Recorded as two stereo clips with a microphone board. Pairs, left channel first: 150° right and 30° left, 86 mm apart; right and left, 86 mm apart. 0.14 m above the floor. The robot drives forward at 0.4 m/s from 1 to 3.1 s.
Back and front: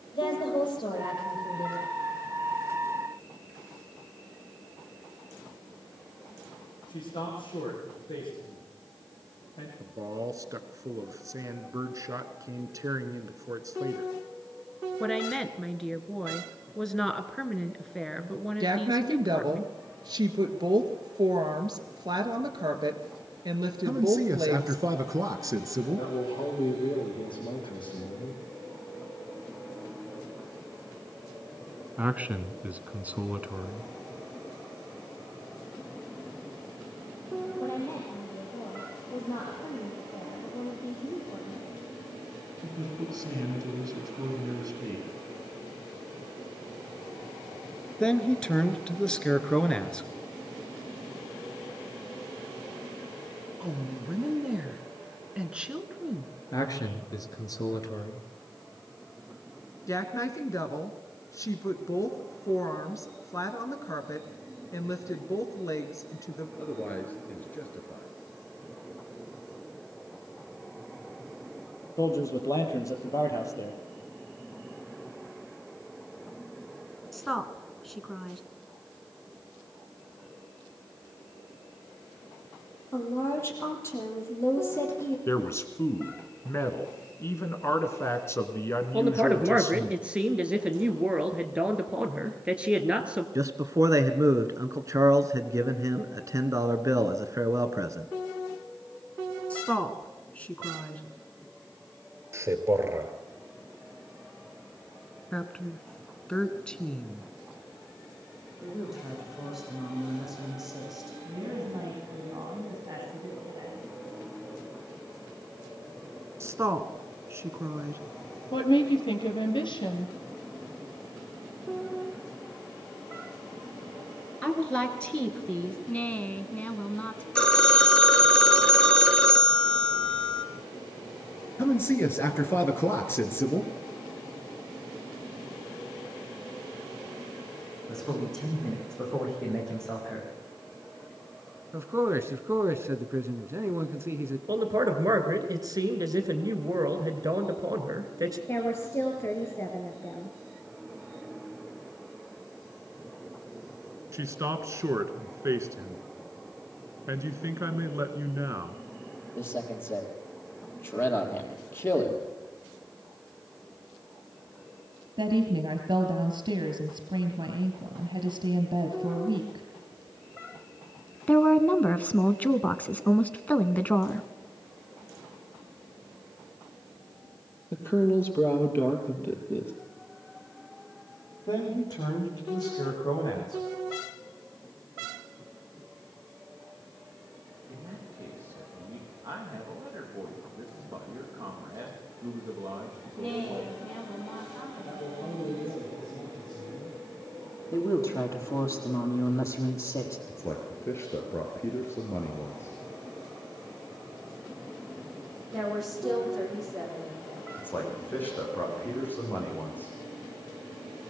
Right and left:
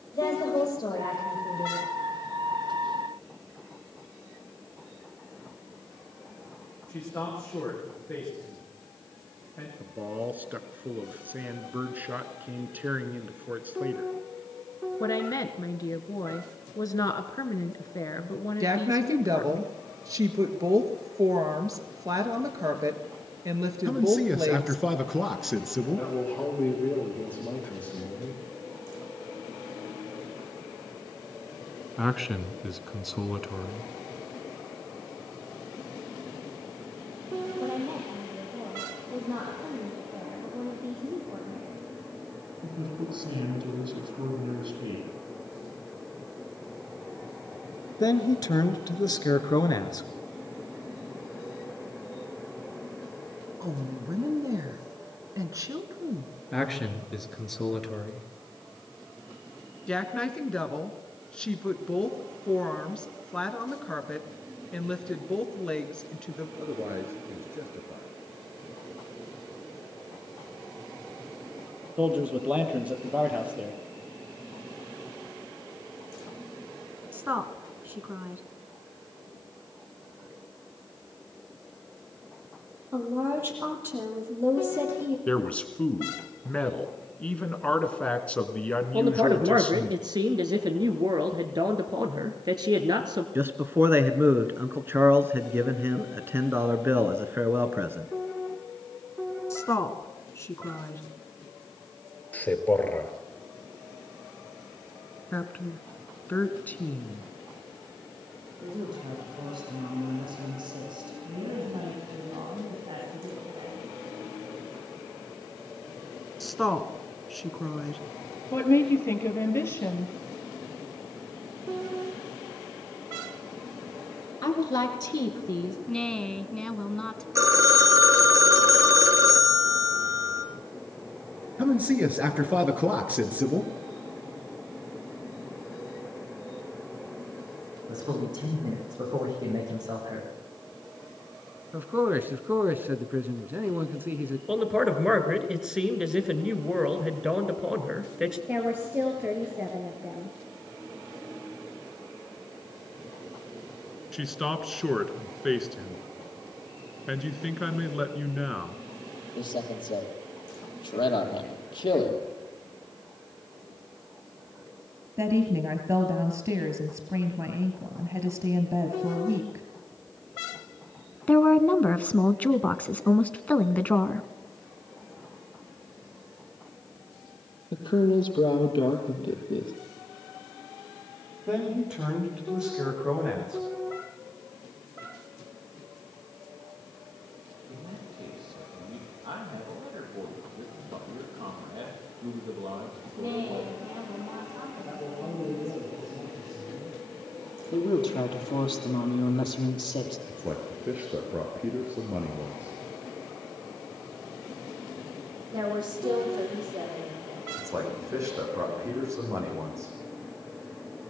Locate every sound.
0.1 s a woman speaking: 135° right, 5.5 m
6.9 s a man speaking: 170° right, 8 m
9.8 s a man speaking: 30° left, 1.4 m
15.0 s a woman speaking: 65° right, 1.9 m
18.6 s a woman speaking: 50° left, 2 m
23.9 s a man speaking: 5° left, 1.4 m
26.0 s a man speaking: 165° right, 8 m
32.0 s a man speaking: 5° left, 1.0 m
37.6 s a woman speaking: 150° left, 3.5 m
42.6 s a man speaking: 75° left, 7 m
48.0 s a man speaking: 75° right, 1.6 m
53.6 s a woman speaking: 100° left, 1.5 m
56.5 s a man speaking: straight behind, 2.5 m
59.9 s a woman speaking: 165° right, 1.9 m
66.6 s a man speaking: 140° left, 2.5 m
72.0 s a man speaking: 160° left, 3 m
77.1 s a woman speaking: 125° left, 1.6 m
82.9 s a woman speaking: 150° left, 4.5 m
85.3 s a man speaking: 150° right, 2.0 m
88.9 s a man speaking: 105° left, 2 m
93.3 s a man speaking: 45° left, 1.5 m
99.5 s a woman speaking: 90° right, 1.7 m
102.3 s a man speaking: 25° right, 2 m
105.3 s a woman speaking: 95° right, 1.0 m
108.6 s a woman speaking: 115° left, 6.5 m
111.2 s a woman speaking: 75° left, 8.5 m
116.4 s a woman speaking: straight ahead, 1.2 m
118.5 s a woman speaking: 150° right, 3.5 m
124.4 s a woman speaking: 75° right, 2.5 m
125.9 s a woman speaking: 150° right, 1.0 m
127.3 s a phone ringing: 130° left, 1.6 m
131.6 s a man speaking: 155° left, 2.5 m
137.9 s a man speaking: 125° left, 9 m
141.7 s a man speaking: 45° left, 1.3 m
144.5 s a man speaking: 10° left, 2.5 m
148.5 s a woman speaking: 155° left, 2.5 m
154.1 s a man speaking: 5° left, 1.7 m
159.4 s a man speaking: 90° right, 4 m
165.2 s a woman speaking: 40° left, 3 m
171.3 s a woman speaking: 120° right, 1.0 m
177.7 s a woman speaking: 90° right, 4 m
181.5 s a man speaking: 170° left, 9.5 m
187.7 s a man speaking: 90° left, 6 m
193.2 s a woman speaking: 135° left, 9.5 m
194.8 s a man speaking: 175° left, 8 m
197.7 s a woman speaking: 100° right, 4 m
200.3 s a man speaking: 155° left, 2.5 m
205.5 s a woman speaking: 120° left, 7 m
207.6 s a man speaking: 145° left, 8.5 m